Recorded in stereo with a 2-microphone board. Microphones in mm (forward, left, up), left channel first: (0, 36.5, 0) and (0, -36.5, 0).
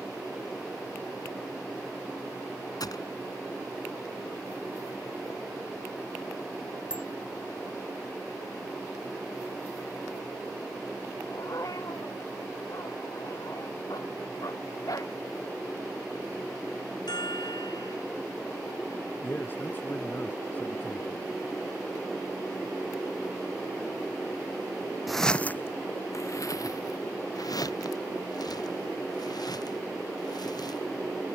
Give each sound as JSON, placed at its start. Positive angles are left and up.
{"t": 2.8, "sound": "a gunshot", "side_deg": 70}
{"t": 6.9, "sound": "a bicycle bell", "side_deg": -15}
{"t": 11.3, "sound": "a dog barking", "side_deg": 55}
{"t": 17.1, "sound": "a chime", "side_deg": 80}
{"t": 19.2, "sound": "a man speaking", "side_deg": 30}
{"t": 25.1, "sound": "footsteps", "side_deg": 0}